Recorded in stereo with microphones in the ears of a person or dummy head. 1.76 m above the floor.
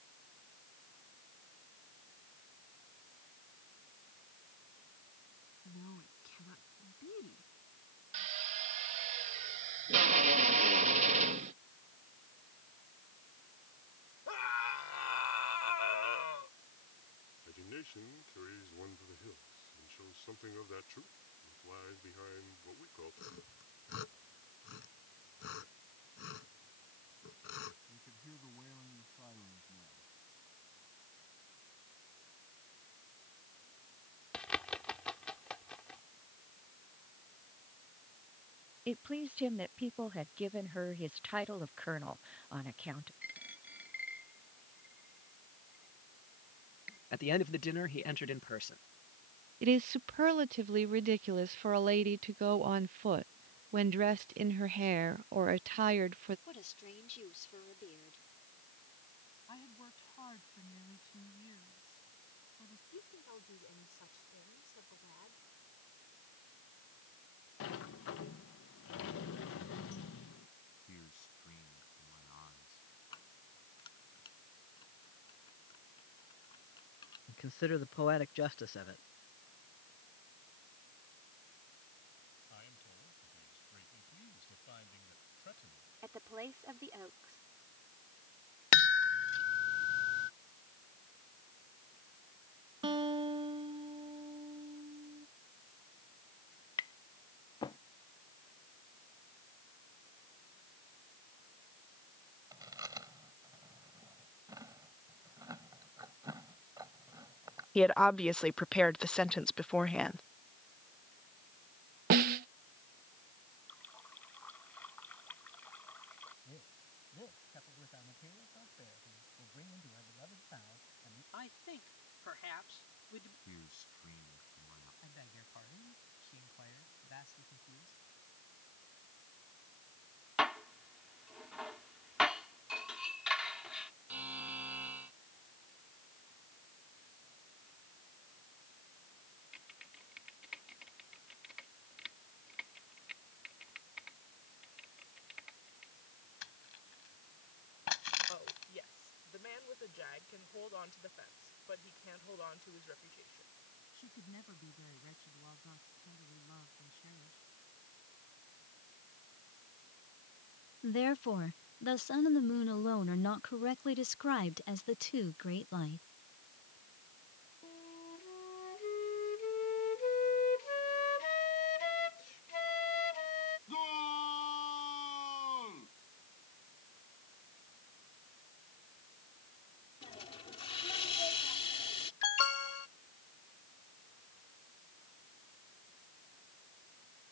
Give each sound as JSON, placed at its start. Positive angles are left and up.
{"t": 5.7, "sound": "a woman speaking", "side_deg": 70}
{"t": 8.1, "sound": "a drill", "side_deg": -35}
{"t": 14.3, "sound": "a scream", "side_deg": 75}
{"t": 17.4, "sound": "a man speaking", "side_deg": 75}
{"t": 23.2, "sound": "sawing", "side_deg": 65}
{"t": 27.9, "sound": "a man speaking", "side_deg": 5}
{"t": 34.3, "sound": "a bird", "side_deg": 5}
{"t": 38.9, "sound": "a woman speaking", "side_deg": -10}
{"t": 43.2, "sound": "a dropped coin", "side_deg": -5}
{"t": 47.1, "sound": "a man speaking", "side_deg": 40}
{"t": 49.6, "sound": "a woman speaking", "side_deg": -40}
{"t": 56.5, "sound": "a woman speaking", "side_deg": 35}
{"t": 59.5, "sound": "a woman speaking", "side_deg": 20}
{"t": 62.9, "sound": "a woman speaking", "side_deg": 85}
{"t": 67.6, "sound": "a sliding door", "side_deg": 65}
{"t": 70.9, "sound": "a man speaking", "side_deg": 55}
{"t": 73.1, "sound": "keys jangling", "side_deg": 20}
{"t": 77.3, "sound": "a man speaking", "side_deg": 50}
{"t": 82.5, "sound": "a man speaking", "side_deg": 60}
{"t": 86.0, "sound": "a woman speaking", "side_deg": -15}
{"t": 88.7, "sound": "a chime", "side_deg": 65}
{"t": 92.8, "sound": "a guitar", "side_deg": -25}
{"t": 96.8, "sound": "tapping", "side_deg": 20}
{"t": 102.5, "sound": "chewing", "side_deg": -20}
{"t": 107.8, "sound": "a woman speaking", "side_deg": 0}
{"t": 112.1, "sound": "a snare drum", "side_deg": -40}
{"t": 113.7, "sound": "a running tap", "side_deg": 5}
{"t": 116.5, "sound": "a man speaking", "side_deg": 15}
{"t": 121.3, "sound": "a man speaking", "side_deg": 75}
{"t": 123.5, "sound": "a man speaking", "side_deg": 75}
{"t": 125.0, "sound": "a man speaking", "side_deg": 65}
{"t": 130.4, "sound": "dishes clattering", "side_deg": -5}
{"t": 134.1, "sound": "a buzzer", "side_deg": -10}
{"t": 139.5, "sound": "typing on a keyboard", "side_deg": -5}
{"t": 146.4, "sound": "crushing", "side_deg": 70}
{"t": 148.3, "sound": "a woman speaking", "side_deg": 55}
{"t": 153.9, "sound": "a woman speaking", "side_deg": 85}
{"t": 160.8, "sound": "a woman speaking", "side_deg": 75}
{"t": 167.6, "sound": "a flute", "side_deg": 40}
{"t": 173.7, "sound": "a shout", "side_deg": 35}
{"t": 180.0, "sound": "a hiss", "side_deg": 25}
{"t": 182.2, "sound": "an alarm", "side_deg": 80}